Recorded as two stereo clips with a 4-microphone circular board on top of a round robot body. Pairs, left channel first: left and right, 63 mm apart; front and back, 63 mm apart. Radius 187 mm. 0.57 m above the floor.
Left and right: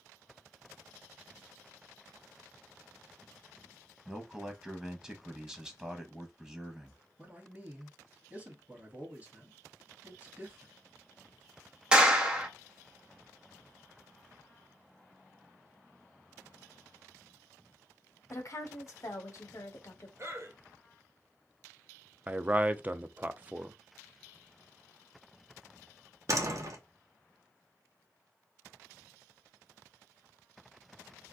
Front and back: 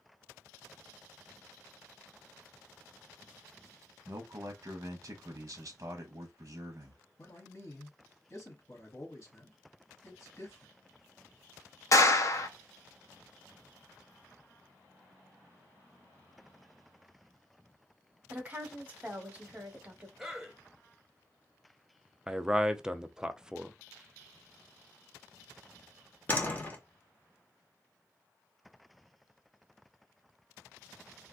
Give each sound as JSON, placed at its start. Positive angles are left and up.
{"t": 4.0, "sound": "a man speaking", "azimuth_deg": -170, "distance_m": 0.9}
{"t": 7.2, "sound": "a man speaking", "azimuth_deg": -25, "distance_m": 2.0}
{"t": 11.9, "sound": "a clap", "azimuth_deg": -15, "distance_m": 1.2}
{"t": 18.3, "sound": "a woman speaking", "azimuth_deg": 115, "distance_m": 1.1}
{"t": 20.2, "sound": "a man speaking", "azimuth_deg": -100, "distance_m": 1.2}
{"t": 22.3, "sound": "a man speaking", "azimuth_deg": -115, "distance_m": 0.6}
{"t": 26.3, "sound": "a door slam", "azimuth_deg": -60, "distance_m": 1.0}